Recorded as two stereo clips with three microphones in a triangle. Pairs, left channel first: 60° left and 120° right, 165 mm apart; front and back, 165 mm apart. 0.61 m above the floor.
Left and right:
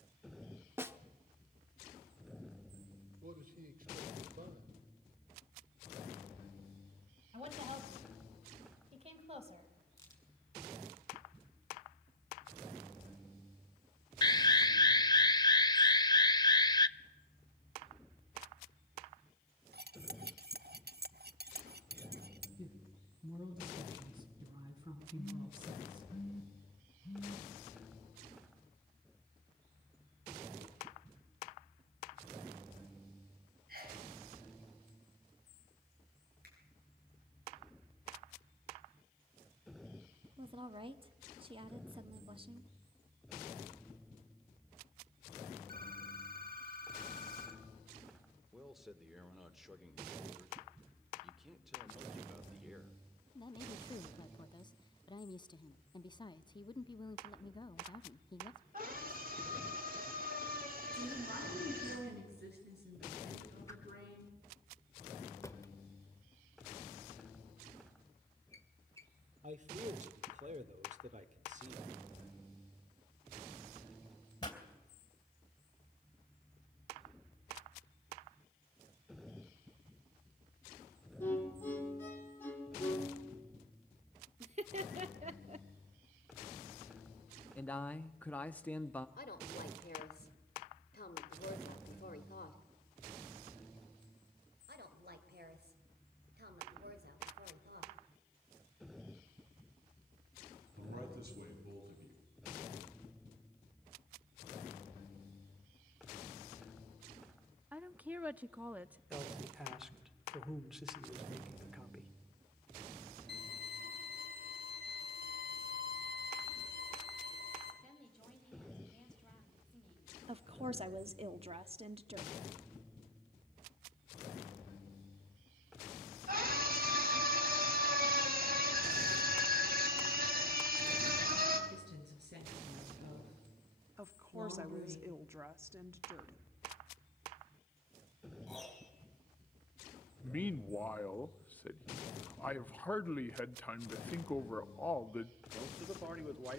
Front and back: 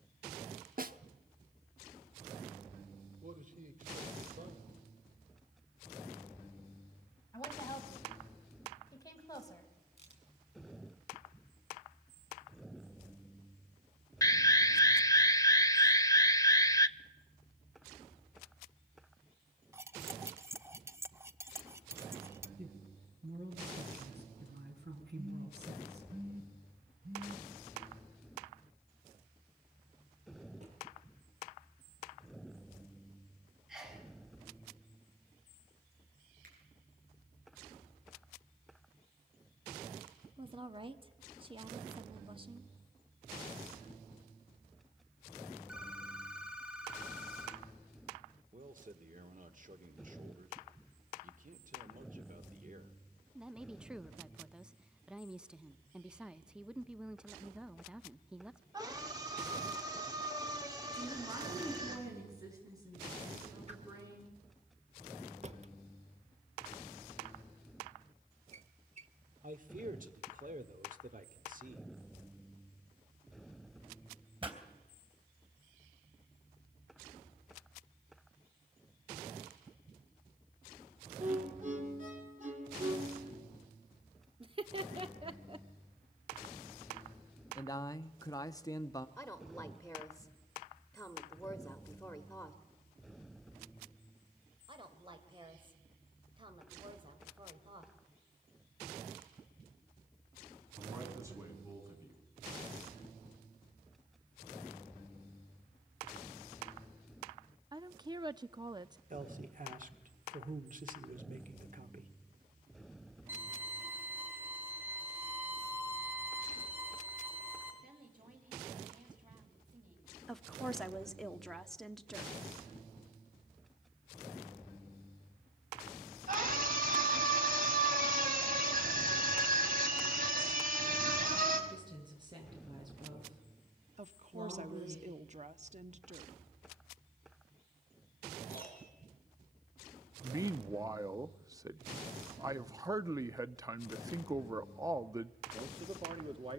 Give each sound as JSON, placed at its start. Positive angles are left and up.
{"t": 0.8, "sound": "a snare drum", "azimuth_deg": 165, "distance_m": 1.0}
{"t": 3.2, "sound": "a man speaking", "azimuth_deg": -145, "distance_m": 1.9}
{"t": 7.3, "sound": "a woman speaking", "azimuth_deg": -65, "distance_m": 3.0}
{"t": 10.0, "sound": "a crack", "azimuth_deg": 130, "distance_m": 6.0}
{"t": 14.2, "sound": "an alarm", "azimuth_deg": 40, "distance_m": 0.6}
{"t": 19.7, "sound": "cutlery clinking", "azimuth_deg": -105, "distance_m": 0.5}
{"t": 22.6, "sound": "a man speaking", "azimuth_deg": 175, "distance_m": 5.0}
{"t": 25.1, "sound": "a phone buzzing", "azimuth_deg": 150, "distance_m": 1.5}
{"t": 30.6, "sound": "a drawer", "azimuth_deg": -135, "distance_m": 6.5}
{"t": 33.7, "sound": "a sneeze", "azimuth_deg": -95, "distance_m": 5.5}
{"t": 36.4, "sound": "a finger snap", "azimuth_deg": -150, "distance_m": 8.0}
{"t": 40.4, "sound": "a woman speaking", "azimuth_deg": -150, "distance_m": 1.4}
{"t": 45.7, "sound": "a phone ringing", "azimuth_deg": -95, "distance_m": 1.5}
{"t": 48.5, "sound": "a man speaking", "azimuth_deg": 150, "distance_m": 1.8}
{"t": 53.4, "sound": "a woman speaking", "azimuth_deg": 100, "distance_m": 0.8}
{"t": 58.7, "sound": "a scream", "azimuth_deg": -120, "distance_m": 1.9}
{"t": 61.0, "sound": "a woman speaking", "azimuth_deg": -110, "distance_m": 8.5}
{"t": 63.7, "sound": "a whoosh", "azimuth_deg": 135, "distance_m": 3.0}
{"t": 65.4, "sound": "a drawer", "azimuth_deg": 130, "distance_m": 0.9}
{"t": 69.4, "sound": "a man speaking", "azimuth_deg": -155, "distance_m": 1.4}
{"t": 74.4, "sound": "a pop", "azimuth_deg": 125, "distance_m": 3.0}
{"t": 81.2, "sound": "a violin", "azimuth_deg": 140, "distance_m": 3.5}
{"t": 84.4, "sound": "laughter", "azimuth_deg": -140, "distance_m": 1.3}
{"t": 87.5, "sound": "a man speaking", "azimuth_deg": -5, "distance_m": 0.6}
{"t": 89.2, "sound": "a woman speaking", "azimuth_deg": 85, "distance_m": 1.4}
{"t": 94.7, "sound": "a woman speaking", "azimuth_deg": -120, "distance_m": 3.0}
{"t": 100.8, "sound": "a man speaking", "azimuth_deg": -105, "distance_m": 6.0}
{"t": 107.7, "sound": "a woman speaking", "azimuth_deg": 175, "distance_m": 0.6}
{"t": 109.1, "sound": "a man speaking", "azimuth_deg": 155, "distance_m": 1.8}
{"t": 113.3, "sound": "a violin", "azimuth_deg": -105, "distance_m": 5.0}
{"t": 117.8, "sound": "a woman speaking", "azimuth_deg": 145, "distance_m": 4.0}
{"t": 120.3, "sound": "a woman speaking", "azimuth_deg": -85, "distance_m": 1.0}
{"t": 126.3, "sound": "a scream", "azimuth_deg": -145, "distance_m": 5.0}
{"t": 131.7, "sound": "a woman speaking", "azimuth_deg": -115, "distance_m": 8.5}
{"t": 134.0, "sound": "a woman speaking", "azimuth_deg": 175, "distance_m": 0.8}
{"t": 138.5, "sound": "a piano", "azimuth_deg": -30, "distance_m": 6.0}
{"t": 140.2, "sound": "a man speaking", "azimuth_deg": 130, "distance_m": 0.6}
{"t": 145.5, "sound": "a man speaking", "azimuth_deg": 155, "distance_m": 1.5}